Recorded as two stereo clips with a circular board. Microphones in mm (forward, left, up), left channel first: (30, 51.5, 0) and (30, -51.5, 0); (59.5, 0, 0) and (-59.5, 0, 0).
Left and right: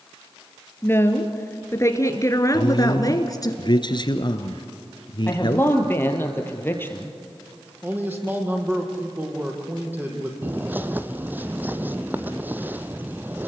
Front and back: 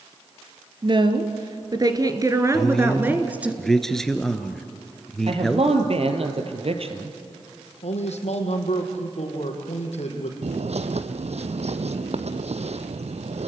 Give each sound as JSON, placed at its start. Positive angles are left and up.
{"t": 0.8, "sound": "a woman speaking", "azimuth_deg": 155, "distance_m": 2.5}
{"t": 2.5, "sound": "a man speaking", "azimuth_deg": 85, "distance_m": 1.8}
{"t": 5.3, "sound": "a man speaking", "azimuth_deg": 155, "distance_m": 3.0}
{"t": 7.8, "sound": "a man speaking", "azimuth_deg": -20, "distance_m": 5.0}
{"t": 10.4, "sound": "a bird", "azimuth_deg": -160, "distance_m": 1.0}